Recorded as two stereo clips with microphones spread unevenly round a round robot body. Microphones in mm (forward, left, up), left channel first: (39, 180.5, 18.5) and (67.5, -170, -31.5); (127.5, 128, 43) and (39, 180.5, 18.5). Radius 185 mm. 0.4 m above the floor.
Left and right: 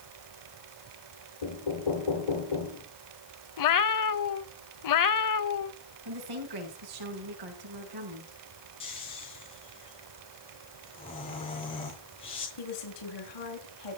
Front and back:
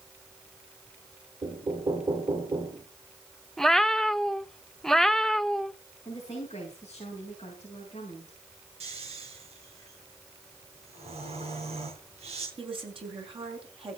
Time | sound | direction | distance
1.4 | knocking | 110° left | 6.5 m
3.6 | a cat meowing | 55° left | 0.6 m
6.0 | a woman speaking | 110° right | 5 m
8.8 | snoring | 170° left | 3.5 m
12.6 | a woman speaking | 125° left | 6.5 m